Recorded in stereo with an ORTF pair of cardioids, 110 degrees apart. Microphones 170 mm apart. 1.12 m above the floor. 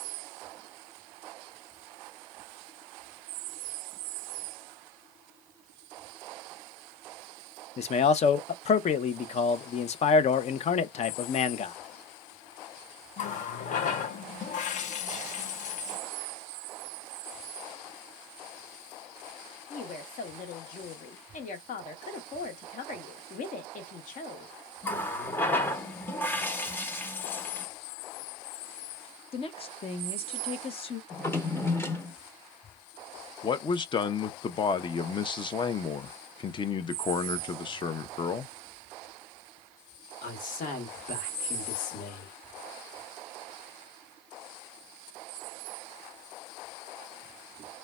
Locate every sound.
7.8 s a man speaking: 40° left, 0.5 m
13.2 s a running tap: 50° left, 0.5 m
19.7 s a woman speaking: 50° left, 0.9 m
24.8 s a running tap: 10° left, 0.7 m
29.3 s a woman speaking: 35° left, 0.7 m
31.1 s a drawer: 15° left, 0.9 m
33.4 s a man speaking: 30° left, 0.5 m
40.2 s a man speaking: 60° left, 1.2 m